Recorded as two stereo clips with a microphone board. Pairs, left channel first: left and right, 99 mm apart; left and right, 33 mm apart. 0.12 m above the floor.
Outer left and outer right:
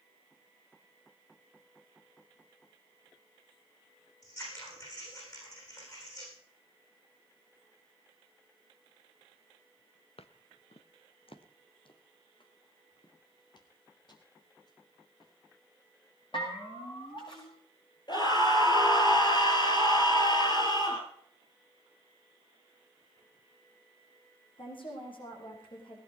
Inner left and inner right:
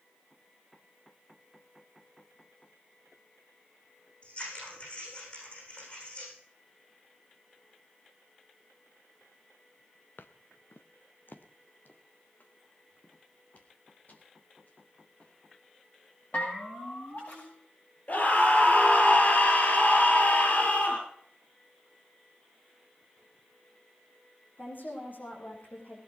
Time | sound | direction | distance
4.2 | scissors | 40° left (ahead or behind) | 10 m
10.2 | footsteps | 80° left | 1.1 m
16.3 | a bell | 55° left (ahead or behind) | 8 m
18.1 | a scream | 45° left (ahead or behind) | 3 m
24.6 | a woman speaking | 60° left (ahead or behind) | 7 m